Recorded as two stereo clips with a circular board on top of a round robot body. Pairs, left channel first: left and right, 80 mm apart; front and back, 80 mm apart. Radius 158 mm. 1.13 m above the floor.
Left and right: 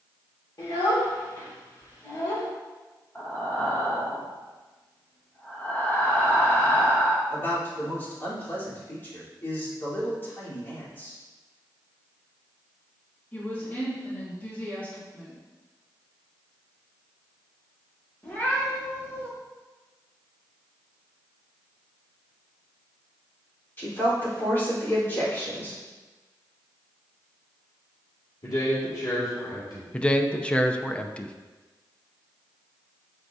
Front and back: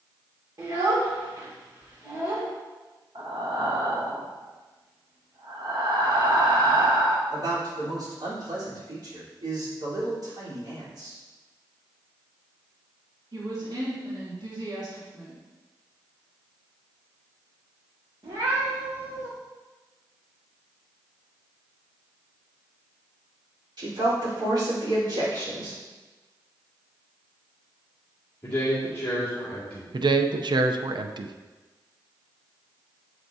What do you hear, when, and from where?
0.6 s a child speaking: 125° left, 2 m
3.1 s breathing: 160° left, 1.7 m
7.3 s a man speaking: 150° left, 3.5 m
13.3 s a woman speaking: 155° left, 3 m
18.2 s a cat meowing: 155° left, 1.8 m
23.8 s a woman speaking: 155° left, 4 m
28.4 s a man speaking: 65° left, 2.5 m
29.9 s a man speaking: 165° left, 0.7 m